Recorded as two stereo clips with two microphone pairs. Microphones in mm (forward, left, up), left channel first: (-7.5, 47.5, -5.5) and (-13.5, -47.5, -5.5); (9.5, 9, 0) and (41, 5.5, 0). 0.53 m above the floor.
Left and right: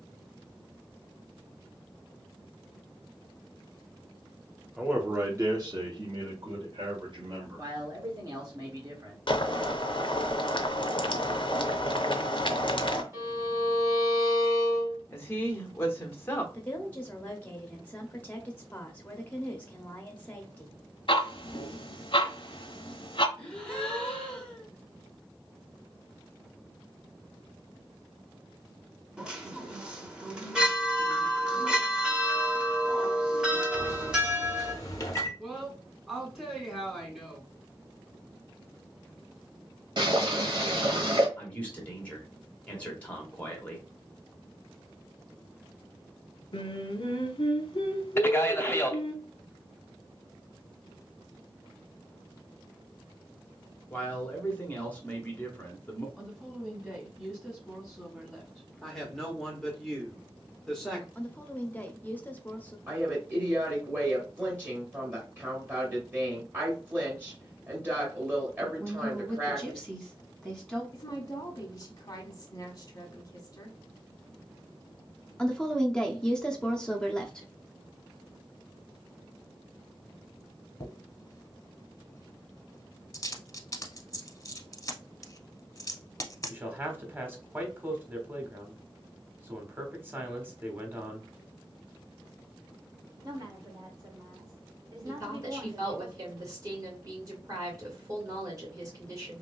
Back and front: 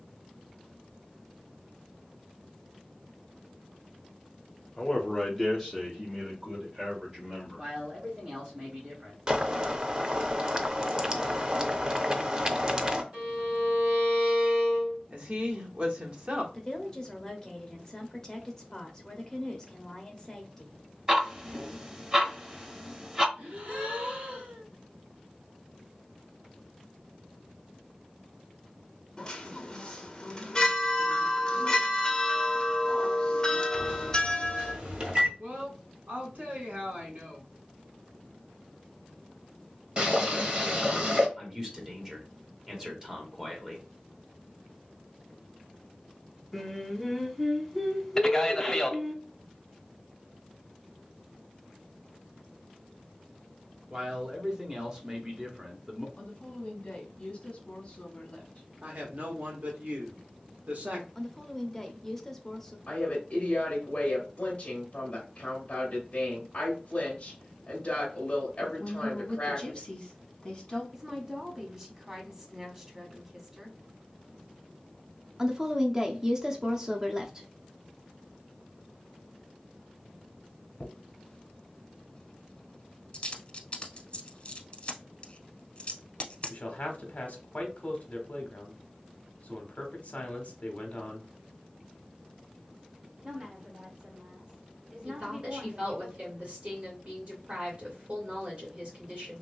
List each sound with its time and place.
4.8 s a man speaking: 175° right, 0.8 m; by 7.6 s 70° right, 2 m
7.6 s a man speaking: 55° right, 1.4 m
9.3 s boiling: 55° left, 0.6 m
13.1 s a violin: 35° right, 2.5 m
15.1 s a woman speaking: 25° left, 0.9 m
16.5 s a woman speaking: 125° left, 0.6 m
21.1 s ticking: 60° left, 0.8 m
23.4 s a gasp: 5° left, 1.4 m
29.2 s a chime: 160° right, 0.8 m
33.7 s a microwave: 35° left, 0.9 m
35.4 s a woman speaking: 10° right, 2.5 m
40.0 s boiling: 60° right, 1.3 m
41.4 s a man speaking: 30° left, 1.2 m
46.5 s singing: 85° left, 0.8 m
48.2 s a man speaking: 120° left, 0.7 m
53.9 s a man speaking: 30° left, 1.1 m
56.2 s a woman speaking: straight behind, 1.1 m
58.8 s a man speaking: straight ahead, 1.1 m
61.1 s a woman speaking: 115° left, 0.6 m
62.9 s a woman speaking: 150° right, 1.1 m
68.6 s a woman speaking: 175° left, 1.3 m
70.9 s a woman speaking: 60° left, 1.4 m
75.4 s a woman speaking: 20° left, 0.6 m
80.8 s a dropped coin: 130° left, 0.6 m
86.5 s a man speaking: 160° right, 1.1 m
93.2 s a woman speaking: 60° right, 1.4 m
95.0 s a woman speaking: 50° right, 2 m